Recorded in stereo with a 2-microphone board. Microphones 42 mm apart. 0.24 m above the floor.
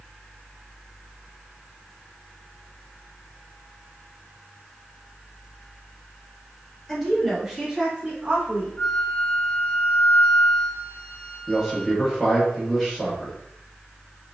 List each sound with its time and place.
6.9 s a woman speaking: 10° left (ahead or behind), 1.0 m; by 8.7 s 40° right (ahead or behind), 1.4 m
8.8 s a flute: 30° left (ahead or behind), 1.2 m
11.5 s a man speaking: centre (ahead or behind), 1.0 m